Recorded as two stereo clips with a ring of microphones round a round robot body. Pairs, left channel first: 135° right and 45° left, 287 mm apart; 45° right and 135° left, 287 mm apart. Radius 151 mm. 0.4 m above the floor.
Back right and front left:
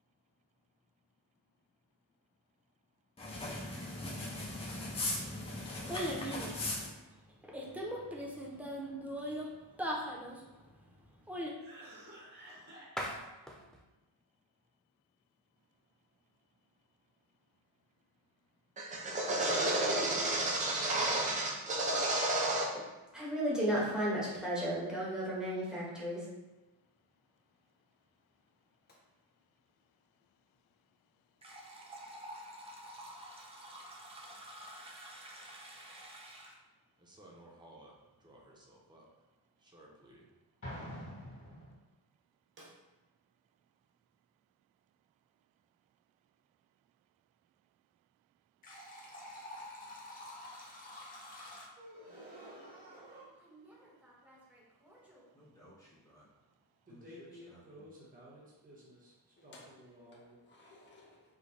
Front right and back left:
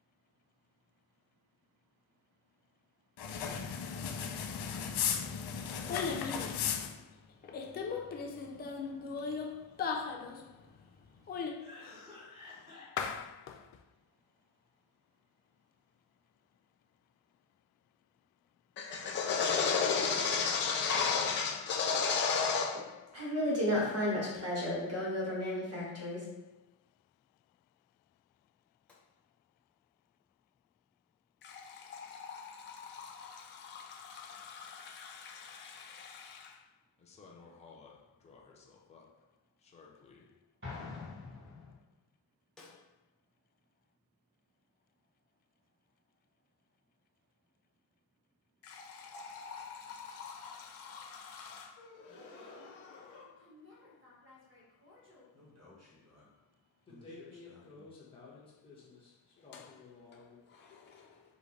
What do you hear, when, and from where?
3.2 s writing: 65° right, 0.7 m
5.9 s a child speaking: 35° right, 0.8 m
11.6 s a cough: 75° left, 1.7 m
13.0 s a door slam: 50° right, 0.6 m
18.8 s a drill: 10° right, 0.8 m
22.8 s a woman speaking: 130° left, 1.4 m
28.9 s a gunshot: 125° right, 0.9 m
31.4 s a running tap: 15° right, 0.7 m
37.0 s a man speaking: 10° right, 0.8 m
40.6 s an explosion: straight behind, 2 m
42.6 s a snare drum: 40° left, 1.1 m
48.6 s a running tap: 75° right, 0.9 m
51.8 s a gasp: 10° right, 1.7 m
53.4 s a woman speaking: 125° left, 1.2 m
55.3 s a man speaking: 150° left, 1.5 m
56.9 s a man speaking: 10° left, 1.1 m
59.4 s keys jangling: 90° right, 0.8 m